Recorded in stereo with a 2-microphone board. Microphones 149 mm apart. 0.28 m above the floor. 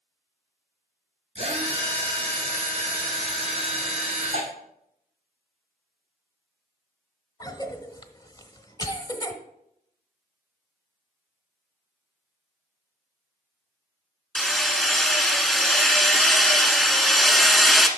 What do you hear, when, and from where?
1.4 s a drill: 45° right (ahead or behind), 5.5 m
7.4 s a cough: 25° left (ahead or behind), 1.1 m
14.3 s hammering: centre (ahead or behind), 1.2 m